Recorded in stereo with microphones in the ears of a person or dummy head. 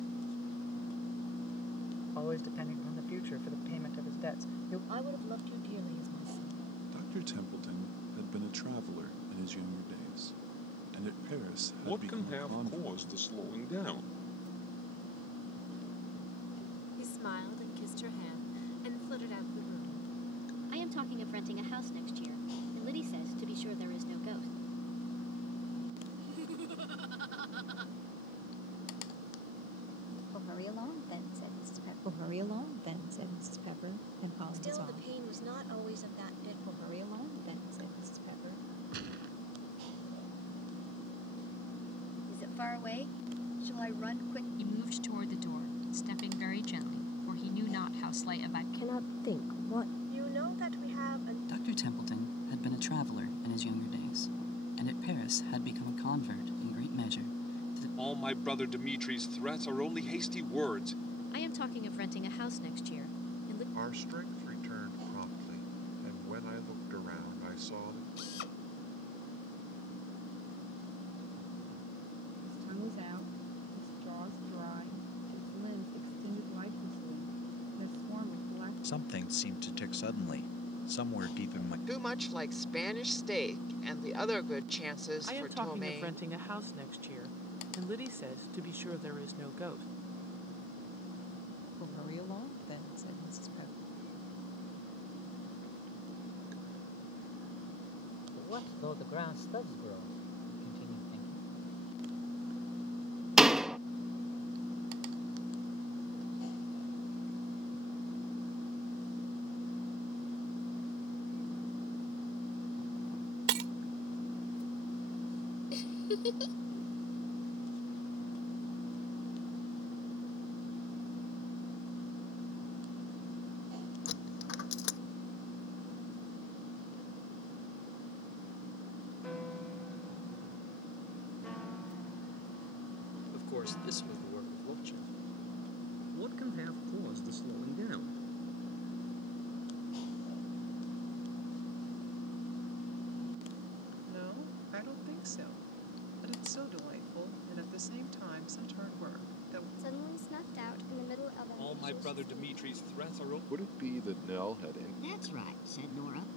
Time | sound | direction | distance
2.1 | a man speaking | 10° left (ahead or behind) | ?
4.9 | a woman speaking | 40° right (ahead or behind) | ?
6.9 | a man speaking | 70° right (ahead or behind) | ?
11.8 | a man speaking | 15° left (ahead or behind) | ?
17.0 | a woman speaking | 70° left (ahead or behind) | ?
20.7 | a woman speaking | 50° right (ahead or behind) | ?
26.2 | laughter | 80° right | ?
30.3 | a woman speaking | 20° left (ahead or behind) | ?
32.0 | a woman speaking | 35° right (ahead or behind) | ?
34.5 | a woman speaking | 65° right (ahead or behind) | ?
36.7 | a woman speaking | 40° right (ahead or behind) | ?
38.9 | a gunshot | 60° right (ahead or behind) | ?
42.3 | a woman speaking | 15° left (ahead or behind) | ?
44.6 | a woman speaking | 50° left (ahead or behind) | ?
48.7 | a woman speaking | 20° left (ahead or behind) | ?
50.1 | a woman speaking | 75° right (ahead or behind) | ?
51.5 | a man speaking | 75° left (ahead or behind) | ?
58.0 | a man speaking | 5° left (ahead or behind) | ?
61.3 | a woman speaking | 50° left (ahead or behind) | ?
63.7 | a man speaking | 70° right (ahead or behind) | ?
68.2 | a drill | 75° left (ahead or behind) | ?
72.5 | a woman speaking | 40° right (ahead or behind) | ?
78.8 | a man speaking | 55° left (ahead or behind) | ?
81.9 | a woman speaking | centre (ahead or behind) | ?
85.2 | a woman speaking | 15° right (ahead or behind) | ?
91.8 | a woman speaking | 25° left (ahead or behind) | ?
98.4 | a man speaking | 30° left (ahead or behind) | ?
103.4 | a door slam | centre (ahead or behind) | ?
113.5 | breaking glass | 65° right (ahead or behind) | ?
115.7 | a giggle | 55° left (ahead or behind) | ?
124.0 | a dropped coin | 80° left | ?
129.2 | a piano | centre (ahead or behind) | ?
133.3 | a man speaking | 75° left (ahead or behind) | ?
136.1 | a man speaking | 60° right (ahead or behind) | ?
144.1 | a woman speaking | 80° right | ?
149.8 | a woman speaking | 55° left (ahead or behind) | ?
151.6 | a man speaking | 40° left (ahead or behind) | ?
153.5 | a man speaking | 10° right (ahead or behind) | ?
155.0 | a woman speaking | 40° left (ahead or behind) | ?